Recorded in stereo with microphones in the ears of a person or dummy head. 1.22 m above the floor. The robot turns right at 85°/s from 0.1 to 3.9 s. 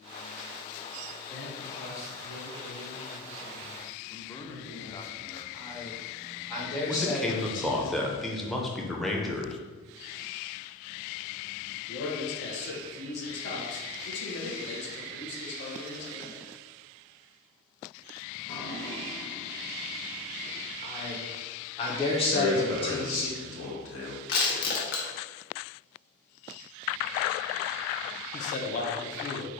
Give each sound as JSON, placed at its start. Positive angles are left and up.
{"t": 1.3, "sound": "a man speaking", "azimuth_deg": 150, "distance_m": 1.0}
{"t": 4.1, "sound": "a man speaking", "side_deg": 20, "distance_m": 0.6}
{"t": 5.5, "sound": "a man speaking", "side_deg": 25, "distance_m": 1.5}
{"t": 6.9, "sound": "a man speaking", "side_deg": 5, "distance_m": 0.6}
{"t": 11.9, "sound": "a man speaking", "side_deg": 60, "distance_m": 1.2}
{"t": 18.3, "sound": "dripping", "side_deg": 25, "distance_m": 1.3}
{"t": 20.8, "sound": "a man speaking", "side_deg": 30, "distance_m": 1.0}
{"t": 22.3, "sound": "a man speaking", "side_deg": 80, "distance_m": 1.7}
{"t": 24.3, "sound": "crushing", "side_deg": 55, "distance_m": 0.9}
{"t": 28.3, "sound": "a man speaking", "side_deg": 40, "distance_m": 0.6}